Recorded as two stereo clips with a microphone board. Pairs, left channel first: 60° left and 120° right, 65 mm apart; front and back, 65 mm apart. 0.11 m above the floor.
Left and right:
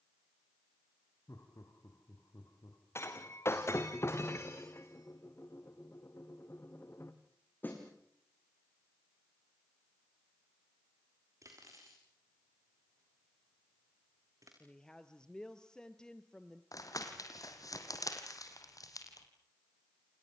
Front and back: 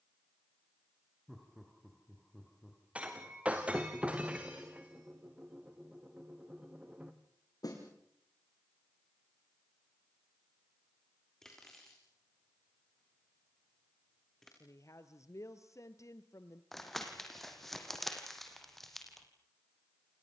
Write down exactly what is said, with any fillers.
And he has his meals sent in from the...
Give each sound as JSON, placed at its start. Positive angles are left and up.
{"t": 1.3, "sound": "laughter", "azimuth_deg": 95, "distance_m": 5.5}
{"t": 3.0, "sound": "breaking glass", "azimuth_deg": 110, "distance_m": 3.0}
{"t": 7.6, "sound": "a snare drum", "azimuth_deg": 0, "distance_m": 6.0}
{"t": 11.4, "sound": "cutlery clinking", "azimuth_deg": -85, "distance_m": 6.0}
{"t": 14.6, "sound": "a woman speaking", "azimuth_deg": -15, "distance_m": 1.9}
{"t": 16.7, "sound": "crumpling", "azimuth_deg": 85, "distance_m": 3.0}